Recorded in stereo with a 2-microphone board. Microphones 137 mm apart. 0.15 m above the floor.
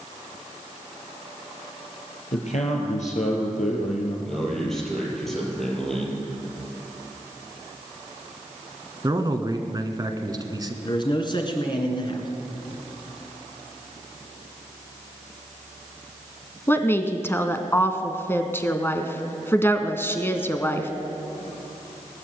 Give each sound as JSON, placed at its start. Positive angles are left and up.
{"t": 2.3, "sound": "a man speaking", "side_deg": 65, "distance_m": 4.0}
{"t": 4.2, "sound": "a man speaking", "side_deg": 5, "distance_m": 4.0}
{"t": 9.0, "sound": "a man speaking", "side_deg": -30, "distance_m": 1.4}
{"t": 10.8, "sound": "a man speaking", "side_deg": 35, "distance_m": 2.0}
{"t": 16.7, "sound": "a woman speaking", "side_deg": 20, "distance_m": 1.1}